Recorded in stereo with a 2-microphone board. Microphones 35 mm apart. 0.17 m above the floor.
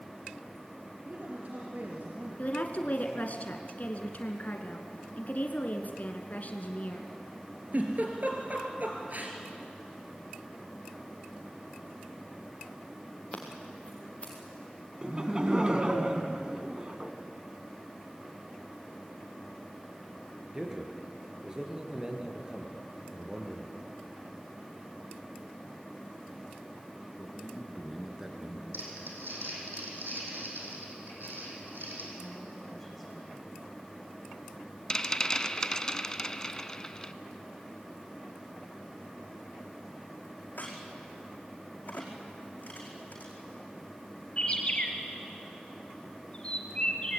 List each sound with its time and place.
1.1 s a man speaking: 50° right (ahead or behind), 3.5 m
2.4 s a woman speaking: 50° left (ahead or behind), 1.6 m
7.7 s a giggle: 50° right (ahead or behind), 3 m
13.3 s scissors: 35° left (ahead or behind), 4.5 m
15.0 s laughter: 25° right (ahead or behind), 1.1 m
20.5 s a man speaking: 20° right (ahead or behind), 3 m
27.2 s a man speaking: 15° right (ahead or behind), 2.5 m
28.7 s crumpling: 75° right (ahead or behind), 5 m
32.1 s a woman speaking: centre (ahead or behind), 9 m
34.9 s a rattle: 20° left (ahead or behind), 0.7 m
40.6 s a crack: 55° left (ahead or behind), 5 m
44.4 s a bird: 35° left (ahead or behind), 2.5 m